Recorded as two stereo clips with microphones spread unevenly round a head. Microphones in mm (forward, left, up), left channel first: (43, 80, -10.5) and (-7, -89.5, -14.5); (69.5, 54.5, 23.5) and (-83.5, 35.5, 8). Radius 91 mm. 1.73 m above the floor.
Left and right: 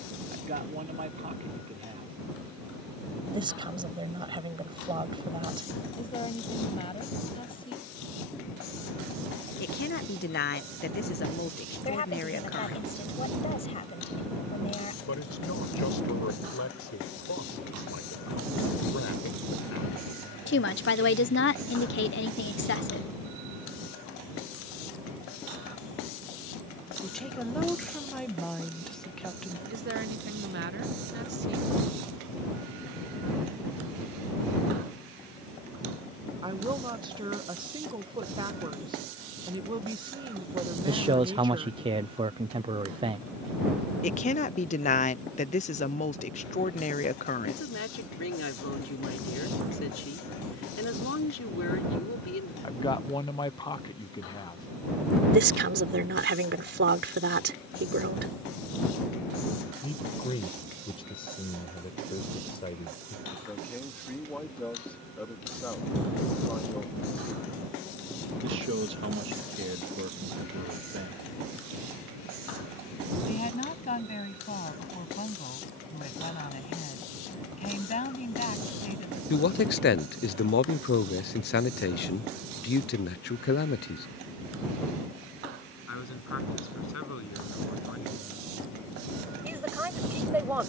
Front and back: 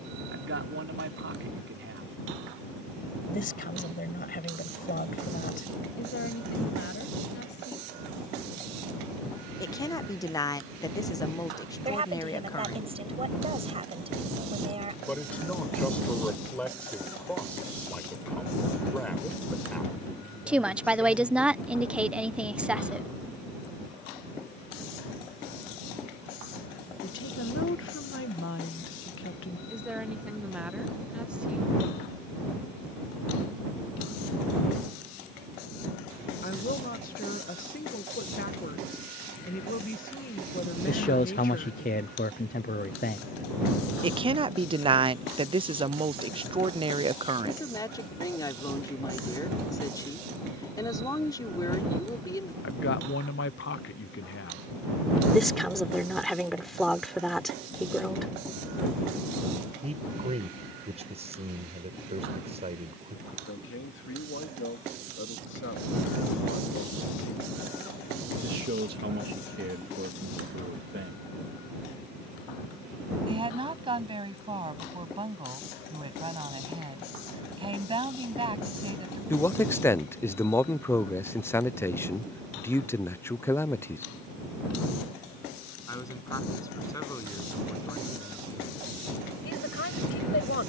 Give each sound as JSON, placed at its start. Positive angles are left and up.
{"t": 0.3, "sound": "a man speaking", "azimuth_deg": -155}
{"t": 3.3, "sound": "a woman speaking", "azimuth_deg": -40}
{"t": 6.0, "sound": "a woman speaking", "azimuth_deg": 10}
{"t": 9.6, "sound": "a woman speaking", "azimuth_deg": 65}
{"t": 11.8, "sound": "a woman speaking", "azimuth_deg": 135}
{"t": 15.1, "sound": "a man speaking", "azimuth_deg": 90}
{"t": 20.5, "sound": "a woman speaking", "azimuth_deg": 105}
{"t": 27.0, "sound": "a woman speaking", "azimuth_deg": -15}
{"t": 29.7, "sound": "a woman speaking", "azimuth_deg": -85}
{"t": 36.4, "sound": "a woman speaking", "azimuth_deg": -40}
{"t": 40.9, "sound": "a man speaking", "azimuth_deg": -45}
{"t": 44.0, "sound": "a woman speaking", "azimuth_deg": 130}
{"t": 47.4, "sound": "a woman speaking", "azimuth_deg": 75}
{"t": 52.6, "sound": "a man speaking", "azimuth_deg": 5}
{"t": 55.3, "sound": "a woman speaking", "azimuth_deg": -80}
{"t": 59.8, "sound": "a man speaking", "azimuth_deg": 135}
{"t": 63.5, "sound": "a man speaking", "azimuth_deg": -10}
{"t": 68.4, "sound": "a man speaking", "azimuth_deg": -130}
{"t": 73.3, "sound": "a woman speaking", "azimuth_deg": 130}
{"t": 79.3, "sound": "a man speaking", "azimuth_deg": 75}
{"t": 85.9, "sound": "a man speaking", "azimuth_deg": 75}
{"t": 89.4, "sound": "a woman speaking", "azimuth_deg": -25}